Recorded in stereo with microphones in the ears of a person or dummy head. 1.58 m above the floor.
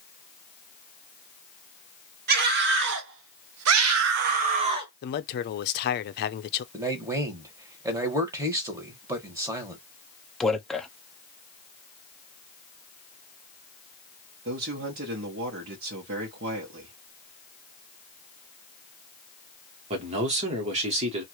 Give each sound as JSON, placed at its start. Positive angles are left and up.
{"t": 2.3, "sound": "a scream", "side_deg": -55, "distance_m": 1.4}
{"t": 5.0, "sound": "a man speaking", "side_deg": 55, "distance_m": 0.6}
{"t": 6.7, "sound": "a man speaking", "side_deg": -15, "distance_m": 1.3}
{"t": 10.4, "sound": "a man speaking", "side_deg": 5, "distance_m": 0.6}
{"t": 14.4, "sound": "a man speaking", "side_deg": -50, "distance_m": 1.1}
{"t": 19.9, "sound": "a man speaking", "side_deg": -35, "distance_m": 1.4}